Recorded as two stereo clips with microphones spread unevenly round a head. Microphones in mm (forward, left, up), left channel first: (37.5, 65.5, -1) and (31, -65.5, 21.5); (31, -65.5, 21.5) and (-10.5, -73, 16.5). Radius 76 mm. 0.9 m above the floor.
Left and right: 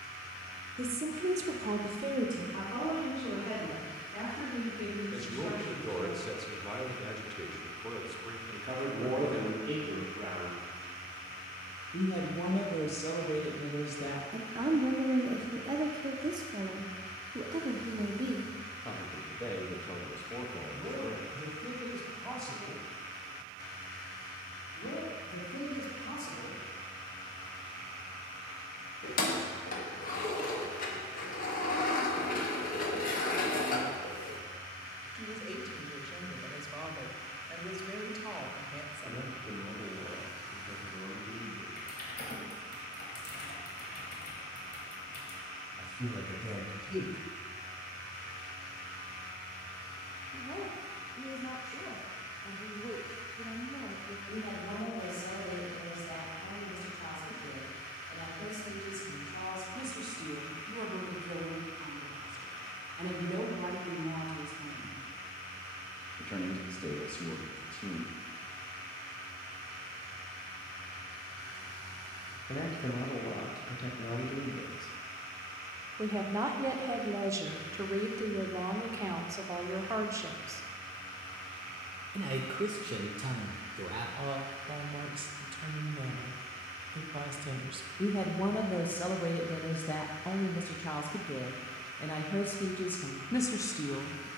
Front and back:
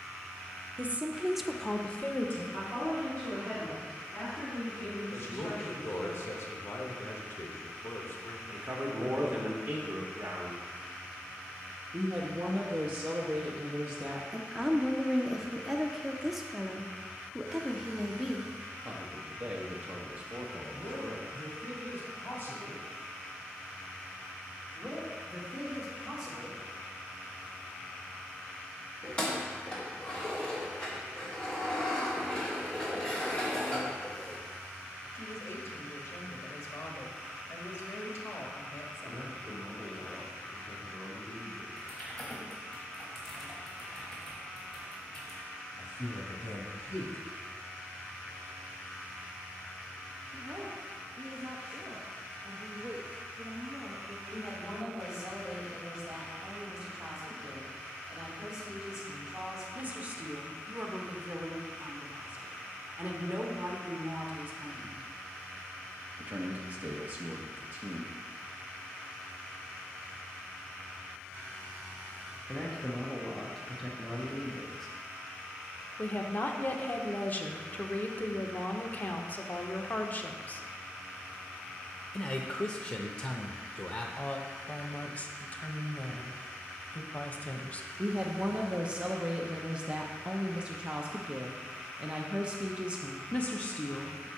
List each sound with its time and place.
0.8 s a woman speaking: 140° right, 0.7 m; by 2.4 s 30° right, 0.9 m
2.5 s a woman speaking: 70° left, 2.5 m
5.1 s a man speaking: 5° left, 1.1 m
8.5 s a man speaking: 155° right, 0.9 m
11.9 s a woman speaking: 135° left, 0.9 m
14.3 s a woman speaking: 115° right, 0.5 m
18.8 s a man speaking: 150° left, 0.8 m
20.7 s a man speaking: 5° left, 1.8 m
24.8 s a man speaking: 110° left, 1.6 m
29.0 s keys jangling: 85° left, 0.8 m
35.1 s a woman speaking: straight ahead, 1.2 m
39.0 s a man speaking: 35° left, 2 m
41.8 s typing on a keyboard: 90° left, 1.3 m
45.8 s a man speaking: straight ahead, 1.5 m
50.3 s a woman speaking: 145° left, 0.7 m
54.3 s a woman speaking: 115° left, 2.5 m
59.8 s a woman speaking: 155° right, 0.9 m
66.2 s a man speaking: 160° left, 0.6 m
72.5 s a man speaking: 95° left, 0.8 m
76.0 s a woman speaking: 25° right, 0.7 m
82.1 s a man speaking: 40° right, 0.6 m
84.2 s a woman speaking: 45° right, 0.8 m
88.0 s a woman speaking: 145° left, 0.5 m
93.3 s a woman speaking: 55° left, 0.5 m